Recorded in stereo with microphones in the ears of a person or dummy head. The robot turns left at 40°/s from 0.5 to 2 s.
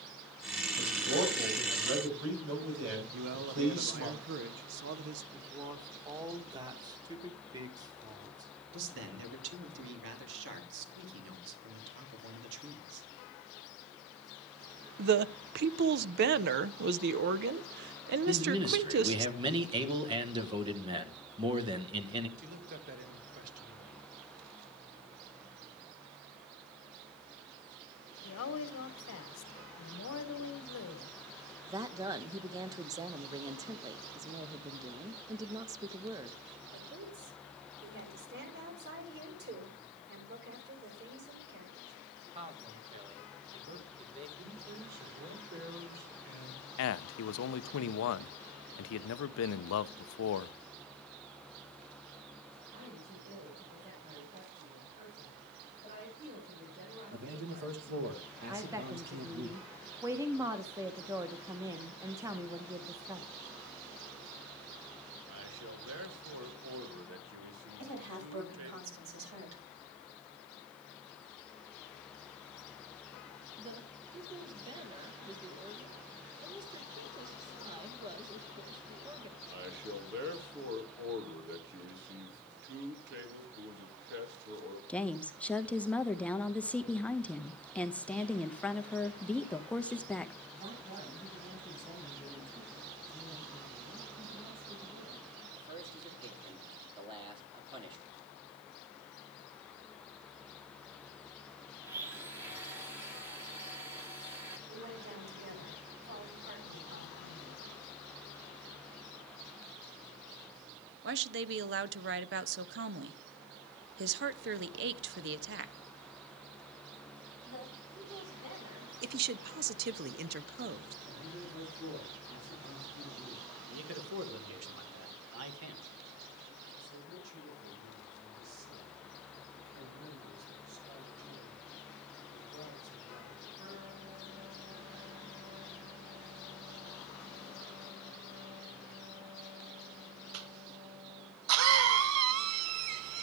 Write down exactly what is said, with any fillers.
The door opened and read the brief note within. Please smile. Courage saw that his was all that stupid pig's fault. Just then there were two or three rather sharp, squeaky notes from the top of one of the trees. The People's Banner was the organ, and Mister Quintus... we have many able and devoted men, more than in any... He looked up at him questioningly. He always walked fast, more than we blew. That done, he began to examine the ring intently, as Mary had been doing, and did not speak a word. Please, you have to stand outside again, too, and look after the things in the carriage. How can And he was only twenty-one, and he had never been in love before. Begin the first floor. I beckoned to Louis, waiting modestly at the door to come in and tell me what he had discussed. I shall therefore order that you receive... It had half broken Constance's heart. The People's Banner was the organ, and Mister Quintus' side was, of course, the organ. I shall therefore order that you receive two tables with a test for order. James shoved his mother down on the seat behind him, and standing in front of her, beat the horse's back. First is a fiction, the last a punishment. Why should they be allowed to ride about so calmly? His heart fairly ached for the attack. If he should positively interpose. You could afford litigation like that. I can't.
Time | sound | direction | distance
0.8 | a man speaking | 35° right | 6.5 m
3.1 | a man speaking | 65° right (ahead or behind) | 0.6 m
5.3 | a man speaking | 25° right (ahead or behind) | 1.2 m
8.7 | a man speaking | 65° right (ahead or behind) | 3 m
15.0 | a woman speaking | 60° right (ahead or behind) | 0.5 m
18.3 | a man speaking | 25° right (ahead or behind) | 1.2 m
22.4 | a man speaking | 45° right (ahead or behind) | 1.6 m
28.2 | a woman speaking | 80° left | 1.4 m
31.7 | a woman speaking | 25° right (ahead or behind) | 0.6 m
36.7 | a woman speaking | 60° right (ahead or behind) | 4.5 m
42.4 | a man speaking | 30° right (ahead or behind) | 1.8 m
44.4 | a man speaking | 55° right (ahead or behind) | 4 m
46.8 | a man speaking | 70° left (ahead or behind) | 0.5 m
52.7 | a woman speaking | 45° right (ahead or behind) | 5.5 m
57.1 | a man speaking | 60° right (ahead or behind) | 1.4 m
58.5 | a woman speaking | 15° right (ahead or behind) | 0.9 m
65.3 | a man speaking | 75° right (ahead or behind) | 1.7 m
67.8 | a woman speaking | 85° right | 5.5 m
73.6 | a woman speaking | 25° right (ahead or behind) | 1.4 m
79.5 | a man speaking | 60° right (ahead or behind) | 2.5 m
84.9 | a woman speaking | 5° left (ahead or behind) | 0.5 m
90.5 | a woman speaking | 30° right (ahead or behind) | 8 m
95.6 | a man speaking | 25° right (ahead or behind) | 3 m
101.8 | a blender | 10° right (ahead or behind) | 2.0 m
104.7 | a woman speaking | 55° right (ahead or behind) | 7.5 m
111.0 | a woman speaking | 60° right (ahead or behind) | 0.7 m
117.4 | a woman speaking | 85° right | 9.5 m
119.0 | a woman speaking | 50° right (ahead or behind) | 0.6 m
121.0 | a man speaking | 50° right (ahead or behind) | 9 m
123.7 | a man speaking | 75° right (ahead or behind) | 1.8 m
126.8 | a man speaking | 80° right | 6.5 m
133.6 | a trumpet | 30° right (ahead or behind) | 8 m
140.3 | a cough | 85° right | 0.5 m